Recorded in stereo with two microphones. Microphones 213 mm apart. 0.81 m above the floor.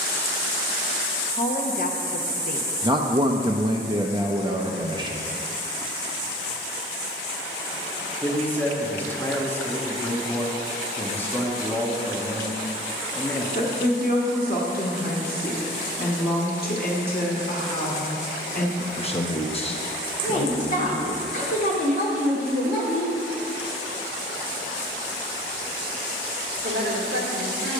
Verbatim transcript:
Calling depths of space. Not one can land there now without her permission. Then he said that his tirelessly doing more to confront the all of them. And then that Gwydion was often at sea and longed to enter a harbor and for some weeks. Hey, stop. I think I can help you if you will let me. So let us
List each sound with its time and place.
1.3 s a woman speaking: 45° left (ahead or behind), 0.9 m
2.8 s a man speaking: 20° right (ahead or behind), 0.5 m
8.2 s a man speaking: 10° left (ahead or behind), 1.1 m
13.6 s a woman speaking: 35° left (ahead or behind), 1.3 m
18.8 s a man speaking: 30° left (ahead or behind), 0.6 m
20.2 s a woman speaking: 40° left (ahead or behind), 2.5 m
26.6 s a woman speaking: 45° right (ahead or behind), 2.5 m